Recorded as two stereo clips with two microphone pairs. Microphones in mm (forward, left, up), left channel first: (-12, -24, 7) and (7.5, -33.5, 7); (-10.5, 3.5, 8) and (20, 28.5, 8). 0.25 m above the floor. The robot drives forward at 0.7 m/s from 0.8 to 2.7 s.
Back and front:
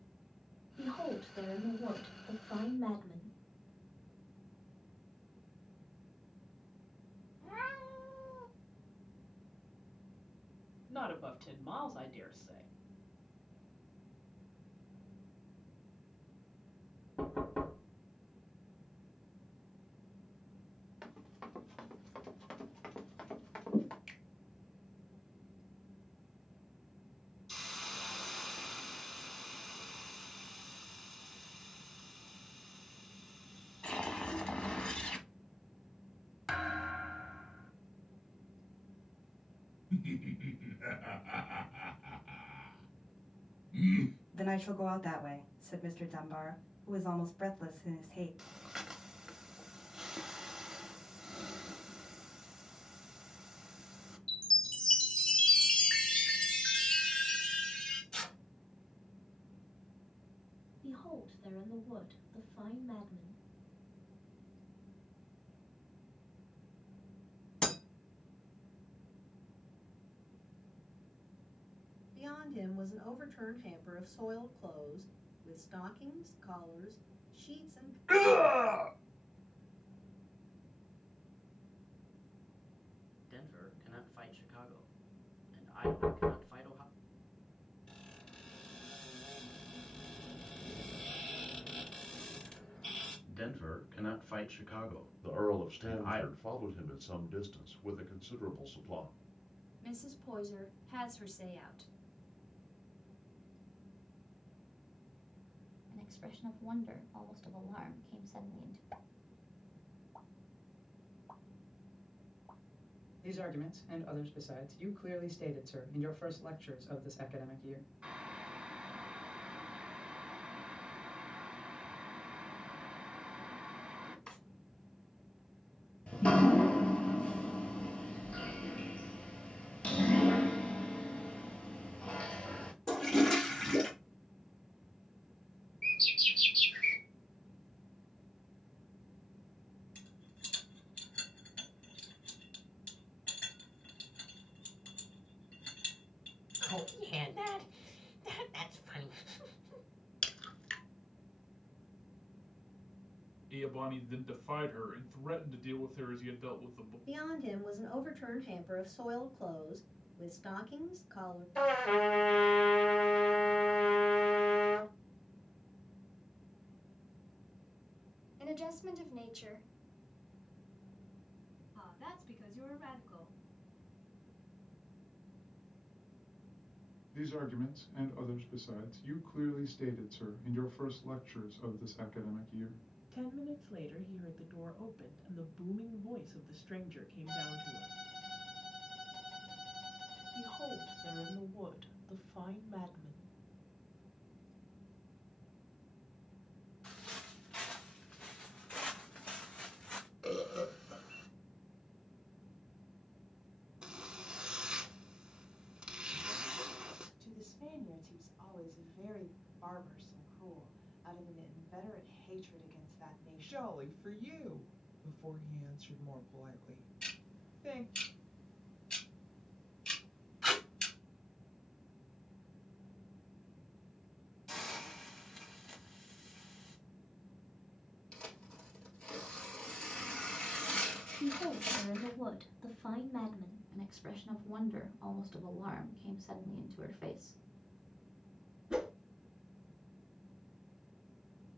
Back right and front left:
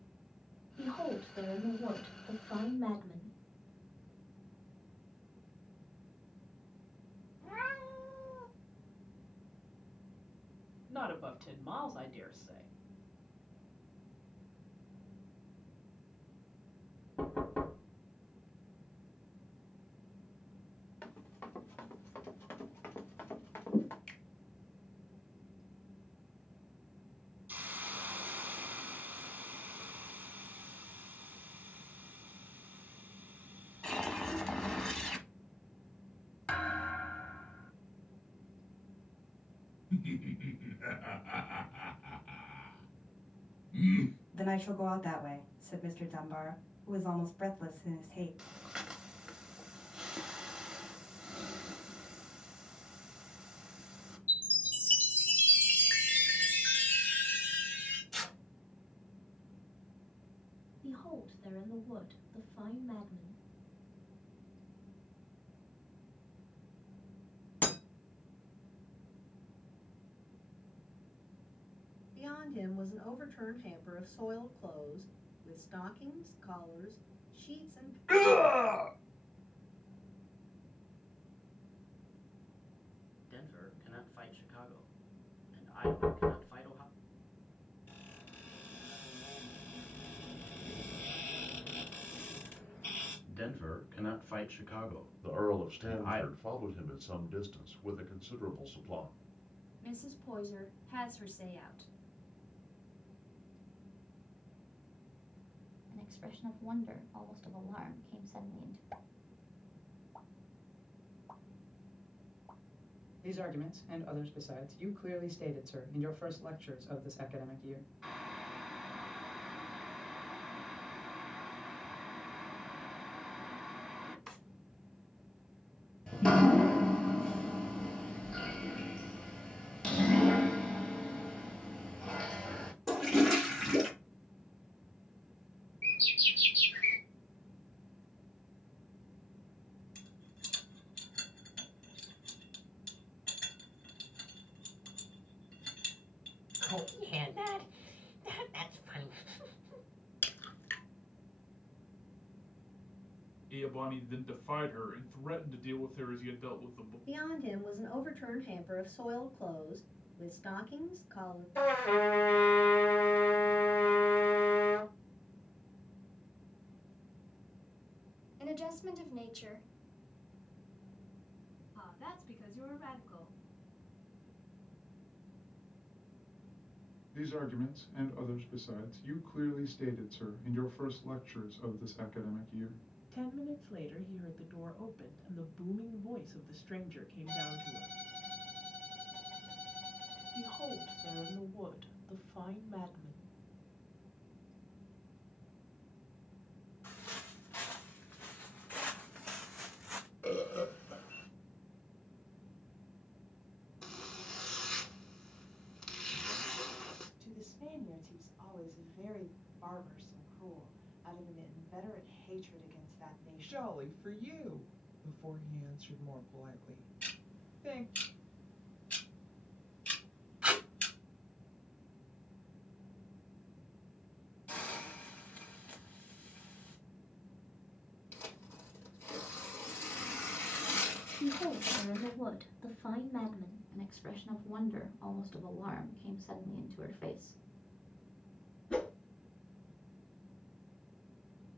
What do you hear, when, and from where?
0.8 s a woman speaking: 25° left, 1.9 m; by 3.3 s 100° left, 1.5 m
7.4 s a cat meowing: 165° left, 2 m
10.9 s a woman speaking: 110° left, 0.9 m
17.2 s knocking: 175° left, 1.6 m
21.0 s running footsteps: 100° right, 1.3 m; by 24.0 s 170° right, 1.8 m
24.1 s a finger snap: 95° right, 1.6 m
27.5 s a hiss: 75° left, 0.6 m
33.8 s a whoosh: 145° left, 0.7 m
36.5 s a thud: 105° right, 0.7 m
39.9 s laughter: 115° right, 1.3 m
44.3 s a woman speaking: 165° left, 2.0 m
48.4 s breathing: 5° right, 0.5 m
54.3 s a chime: 160° right, 1.0 m
58.1 s tearing paper: 135° left, 0.6 m
60.8 s a woman speaking: 160° left, 2.5 m
67.6 s breaking glass: 170° right, 1.1 m
72.2 s a woman speaking: 105° right, 1.2 m
78.1 s a scream: 75° right, 1.4 m
83.2 s a man speaking: 130° right, 2 m
85.8 s knocking: 155° left, 2.5 m
87.9 s a squeak: 165° right, 2.5 m
93.3 s a man speaking: 170° right, 3 m
95.2 s a man speaking: 90° left, 1.2 m
99.8 s a woman speaking: 140° right, 1.2 m
105.9 s a woman speaking: 15° left, 1.1 m
108.9 s a pop: 135° left, 0.5 m
113.2 s a man speaking: 120° left, 1.2 m
118.0 s boiling: 50° right, 0.7 m
124.3 s a drawer: 140° left, 1.3 m
126.1 s dripping: 150° left, 0.9 m
132.9 s a toilet flushing: 135° left, 1.3 m
135.8 s a bird: 155° right, 1.4 m
139.9 s a rattle: 150° left, 2.5 m
146.6 s laughter: 40° left, 1.3 m
150.2 s a crack: 160° right, 0.6 m
153.5 s a man speaking: 105° right, 1.9 m
157.1 s a woman speaking: 135° right, 1.3 m
161.6 s a trumpet: 165° right, 2.5 m
168.4 s a woman speaking: 60° right, 1.0 m
171.8 s a woman speaking: 145° right, 2.5 m
177.1 s a man speaking: 165° left, 2.5 m
183.1 s a woman speaking: 70° right, 1.8 m
187.3 s a violin: 115° right, 1.8 m
190.3 s a woman speaking: 95° right, 0.9 m
196.8 s footsteps: 160° right, 1.8 m; by 200.1 s 110° left, 0.8 m
200.2 s a bird: 120° right, 1.0 m
203.8 s a zipper: 70° right, 0.6 m
207.2 s a woman speaking: 120° left, 1.7 m
213.5 s a woman speaking: 5° left, 1.0 m
217.0 s ticking: straight behind, 1.2 m
220.4 s tape being pulled: 90° left, 1.1 m
224.5 s a hiss: 145° right, 1.1 m
228.1 s tearing paper: 160° right, 2 m
231.2 s a woman speaking: 150° right, 1.9 m
233.7 s a woman speaking: 85° right, 1.7 m
238.7 s a whoosh: 75° right, 1.0 m